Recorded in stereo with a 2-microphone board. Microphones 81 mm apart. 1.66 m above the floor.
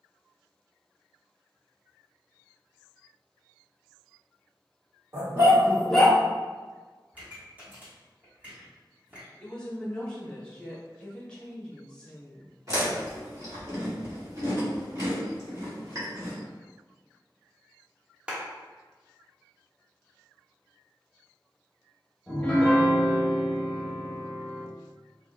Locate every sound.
5.1 s a dog barking: 45° right (ahead or behind), 1.6 m; by 6.2 s 20° left (ahead or behind), 1.2 m
7.1 s a pop: 20° right (ahead or behind), 1.6 m
9.4 s a woman speaking: 10° left (ahead or behind), 1.1 m
12.7 s chewing: 40° right (ahead or behind), 1.7 m
18.3 s a clap: 15° right (ahead or behind), 1.0 m
22.3 s a piano: 10° left (ahead or behind), 1.3 m